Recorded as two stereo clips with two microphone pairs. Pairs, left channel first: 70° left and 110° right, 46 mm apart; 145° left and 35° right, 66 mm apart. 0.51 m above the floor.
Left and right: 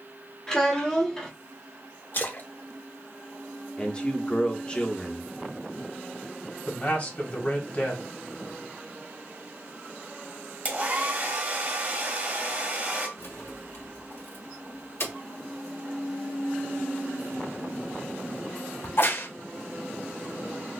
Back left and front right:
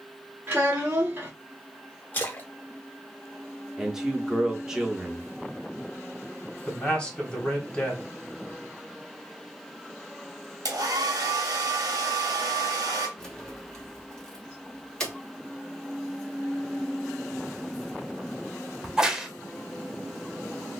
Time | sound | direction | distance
0.5 | a child speaking | 5° left | 1.1 m
2.1 | a splash | 90° left | 0.6 m
3.8 | a man speaking | 30° left | 0.8 m
6.7 | a man speaking | 75° left | 1.2 m
10.7 | a hair dryer | 60° right | 1.0 m
13.2 | keys jangling | 65° left | 1.2 m
18.8 | a crack | 40° left | 0.6 m